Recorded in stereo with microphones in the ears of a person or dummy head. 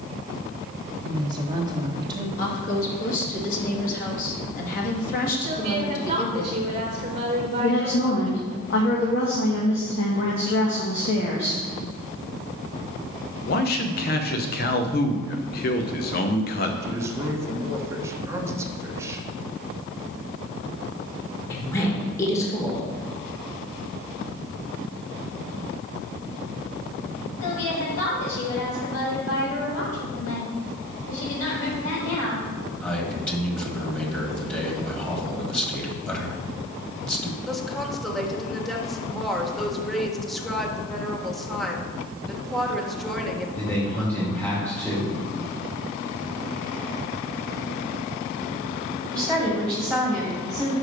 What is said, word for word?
Mm, so that's another tip. Off goes Puss to this neighbor's house, and having thrashed the mother to begin with, she would ask her mother to buy the next moment, I heard the rustling of Missus Van Brandt's dress on the stairs. Why should Cassius Calhoun have killed his own cousin? There's room for more fish, mountains of fish. And when it is full. Sylvia had thought that she would ask her mother to buy her a watch with the money, but she did not remember that now. I continued for the remainder of the day in my hovel in a state of utter stupidity. Thus constellated in the depths of Mars, those rays describe the venerable sign, the quadrants joining in. Did they hunt in packs too? She started when she saw him. Soon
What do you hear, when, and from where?
1.0 s a woman speaking: 35° right (ahead or behind), 1.0 m
2.4 s a woman speaking: 50° left (ahead or behind), 2 m
5.5 s a woman speaking: 30° right (ahead or behind), 1.0 m
7.6 s a woman speaking: 65° left (ahead or behind), 1.1 m
13.5 s a man speaking: 50° left (ahead or behind), 0.8 m
16.8 s a man speaking: 20° right (ahead or behind), 1.1 m
21.5 s a woman speaking: 15° left (ahead or behind), 1.6 m
27.4 s a woman speaking: 80° left, 3.5 m
32.8 s a man speaking: 10° left (ahead or behind), 1.7 m
37.5 s a woman speaking: centre (ahead or behind), 1.3 m
43.6 s a man speaking: 15° left (ahead or behind), 2 m
49.1 s a woman speaking: 10° left (ahead or behind), 2.5 m